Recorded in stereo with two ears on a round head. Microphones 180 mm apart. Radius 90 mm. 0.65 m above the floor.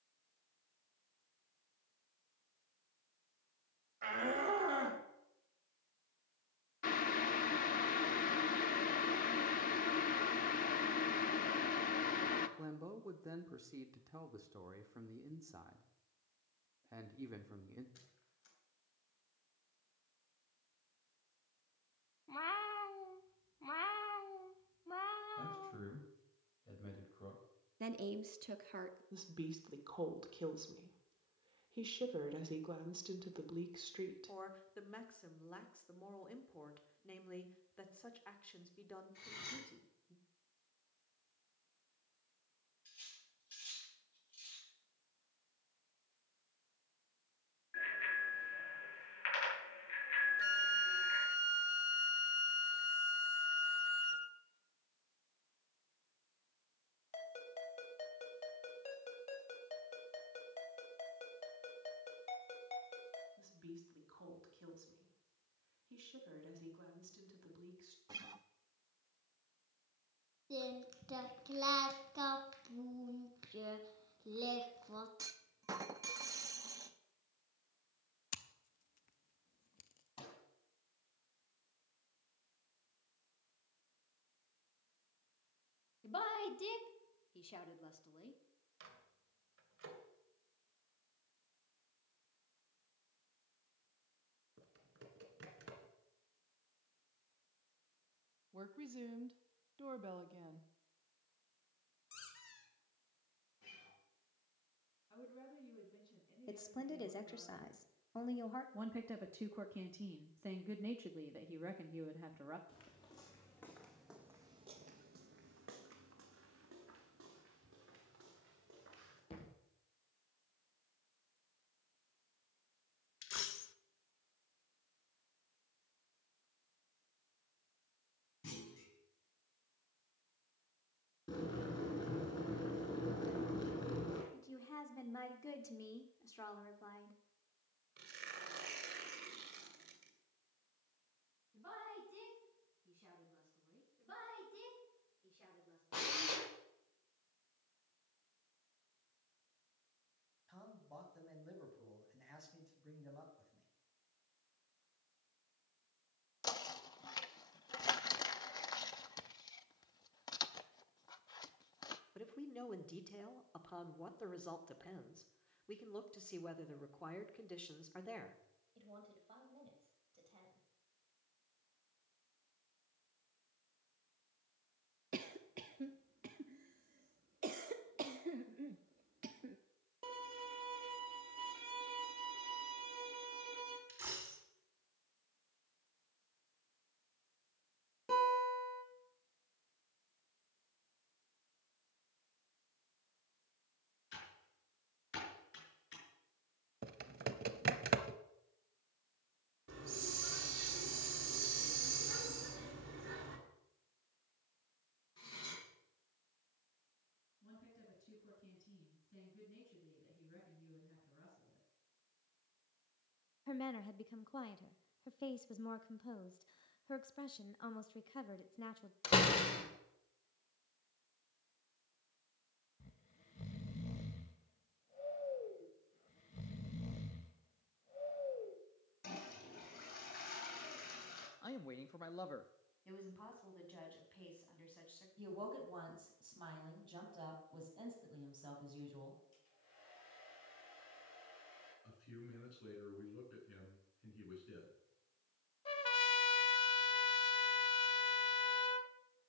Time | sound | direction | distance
4.0 | a shout | 45° right (ahead or behind) | 2 m
6.8 | boiling | 45° left (ahead or behind) | 0.8 m
12.6 | a man speaking | 15° right (ahead or behind) | 1.3 m
17.9 | a squeak | 70° left (ahead or behind) | 3 m
22.3 | a cat meowing | 20° left (ahead or behind) | 0.6 m
25.4 | a man speaking | 25° left (ahead or behind) | 4 m
27.8 | a woman speaking | 45° right (ahead or behind) | 1.0 m
29.1 | a woman speaking | 25° right (ahead or behind) | 1.5 m
34.3 | a woman speaking | 5° left (ahead or behind) | 2.0 m
39.1 | cutlery clinking | 50° left (ahead or behind) | 7.5 m
42.9 | cutlery clinking | 10° left (ahead or behind) | 8 m
47.7 | a bicycle bell | 85° left | 8 m
50.4 | a flute | 50° right (ahead or behind) | 1.8 m
57.1 | a ringtone | 35° left (ahead or behind) | 2.5 m
63.4 | a woman speaking | 70° right (ahead or behind) | 4 m
68.1 | a guitar | 20° right (ahead or behind) | 0.6 m
70.5 | singing | 20° right (ahead or behind) | 1.4 m
75.2 | a clunk | 15° right (ahead or behind) | 0.7 m
78.3 | scissors | 40° left (ahead or behind) | 0.6 m
80.2 | a microwave | 25° left (ahead or behind) | 4 m
86.0 | a woman speaking | 30° left (ahead or behind) | 1.4 m
88.8 | a microwave | 70° right (ahead or behind) | 2.5 m
94.6 | typing on a keyboard | 65° right (ahead or behind) | 2 m
98.5 | a woman speaking | 25° right (ahead or behind) | 0.9 m
102.1 | a squeak | 65° left (ahead or behind) | 2 m
103.6 | a guitar | 85° left | 9 m
105.1 | a woman speaking | 25° left (ahead or behind) | 5.5 m
106.5 | a woman speaking | 20° left (ahead or behind) | 1.4 m
108.7 | a woman speaking | 10° right (ahead or behind) | 0.9 m
112.7 | footsteps | 25° left (ahead or behind) | 3 m
119.3 | a thud | 30° left (ahead or behind) | 4.5 m
123.2 | a dropped coin | 65° left (ahead or behind) | 0.6 m
128.4 | a clunk | 65° left (ahead or behind) | 5.5 m
131.3 | boiling | 20° left (ahead or behind) | 3.5 m
134.3 | a woman speaking | 15° left (ahead or behind) | 1.9 m
138.0 | tearing paper | 50° right (ahead or behind) | 2 m
141.5 | a woman speaking | 10° right (ahead or behind) | 6.5 m
144.0 | a woman speaking | 10° left (ahead or behind) | 8 m
145.9 | a drill | 85° left | 8.5 m
150.5 | a man speaking | centre (ahead or behind) | 4.5 m
156.4 | knocking | 20° left (ahead or behind) | 0.5 m
162.2 | a man speaking | 5° left (ahead or behind) | 1.6 m
168.8 | a woman speaking | 30° right (ahead or behind) | 4 m
175.1 | a cough | 40° right (ahead or behind) | 0.7 m
180.0 | a violin | 25° right (ahead or behind) | 1.7 m
183.9 | a dropped coin | 10° right (ahead or behind) | 1.9 m
188.1 | a guitar | centre (ahead or behind) | 6 m
194.1 | typing on a keyboard | 60° left (ahead or behind) | 6 m
196.8 | typing on a keyboard | 50° right (ahead or behind) | 0.8 m
199.7 | a hiss | 65° right (ahead or behind) | 2.5 m
205.2 | cutlery clinking | 25° left (ahead or behind) | 7 m
207.4 | a woman speaking | 40° left (ahead or behind) | 7.5 m
213.5 | a woman speaking | 25° left (ahead or behind) | 0.5 m
219.0 | a door slam | 30° left (ahead or behind) | 2 m
222.8 | snoring | 35° left (ahead or behind) | 0.9 m
229.0 | a toilet flushing | 50° left (ahead or behind) | 3 m
231.4 | a man speaking | 15° left (ahead or behind) | 0.5 m
232.8 | a woman speaking | 10° left (ahead or behind) | 4.5 m
235.2 | a woman speaking | 25° right (ahead or behind) | 4.5 m
239.3 | a hair dryer | 75° left (ahead or behind) | 9 m
241.8 | a man speaking | 80° left | 7.5 m
245.7 | a trumpet | 30° left (ahead or behind) | 0.9 m